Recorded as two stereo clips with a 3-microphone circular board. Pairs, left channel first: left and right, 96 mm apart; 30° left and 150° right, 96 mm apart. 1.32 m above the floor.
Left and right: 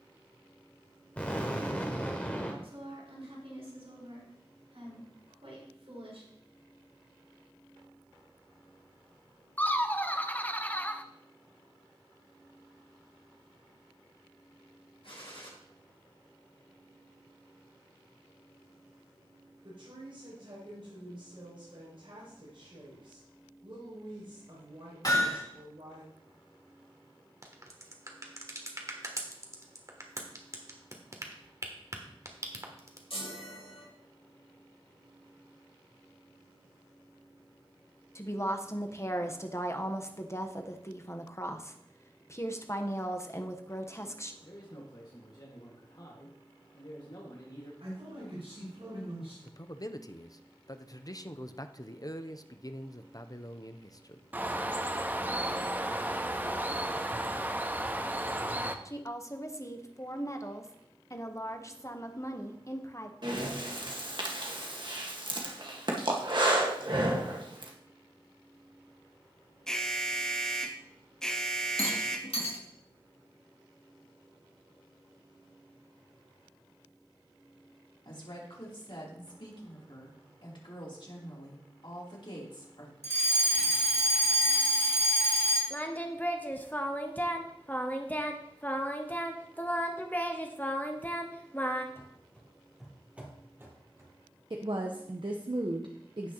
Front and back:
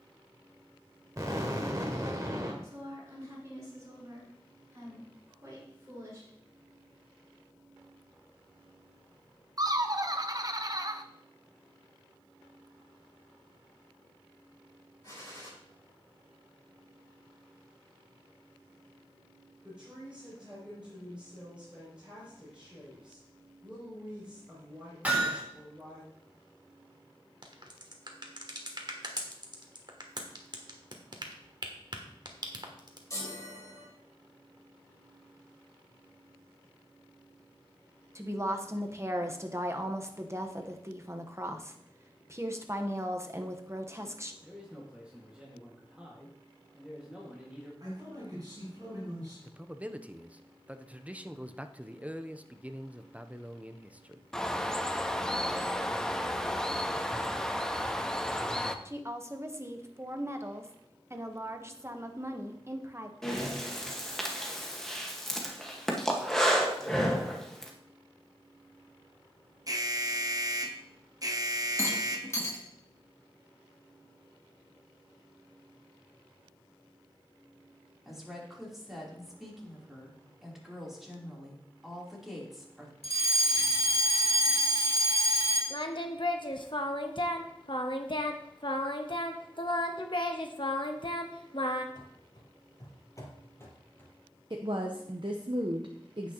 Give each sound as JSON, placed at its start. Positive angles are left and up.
{"t": 1.2, "sound": "an explosion", "azimuth_deg": 165, "distance_m": 1.5}
{"t": 2.6, "sound": "a woman speaking", "azimuth_deg": -90, "distance_m": 5.0}
{"t": 9.6, "sound": "laughter", "azimuth_deg": 160, "distance_m": 0.9}
{"t": 15.0, "sound": "a gunshot", "azimuth_deg": 85, "distance_m": 6.0}
{"t": 19.6, "sound": "a woman speaking", "azimuth_deg": -70, "distance_m": 6.0}
{"t": 25.0, "sound": "hammering", "azimuth_deg": 135, "distance_m": 4.5}
{"t": 27.4, "sound": "a crack", "azimuth_deg": -135, "distance_m": 1.3}
{"t": 33.1, "sound": "a chime", "azimuth_deg": 85, "distance_m": 3.0}
{"t": 38.1, "sound": "a woman speaking", "azimuth_deg": 150, "distance_m": 0.9}
{"t": 44.4, "sound": "a man speaking", "azimuth_deg": 130, "distance_m": 1.7}
{"t": 47.8, "sound": "a man speaking", "azimuth_deg": -100, "distance_m": 5.5}
{"t": 49.5, "sound": "a man speaking", "azimuth_deg": 135, "distance_m": 0.6}
{"t": 54.3, "sound": "a bird", "azimuth_deg": -50, "distance_m": 0.7}
{"t": 58.9, "sound": "a woman speaking", "azimuth_deg": 150, "distance_m": 0.9}
{"t": 63.2, "sound": "breathing", "azimuth_deg": -55, "distance_m": 1.4}
{"t": 69.7, "sound": "an alarm", "azimuth_deg": 170, "distance_m": 0.8}
{"t": 71.8, "sound": "a rattle", "azimuth_deg": 90, "distance_m": 1.8}
{"t": 78.0, "sound": "a woman speaking", "azimuth_deg": 125, "distance_m": 3.0}
{"t": 83.0, "sound": "a fire alarm", "azimuth_deg": 25, "distance_m": 3.5}
{"t": 85.7, "sound": "singing", "azimuth_deg": 20, "distance_m": 0.9}
{"t": 92.0, "sound": "running footsteps", "azimuth_deg": 30, "distance_m": 1.9}
{"t": 94.5, "sound": "a woman speaking", "azimuth_deg": -120, "distance_m": 0.8}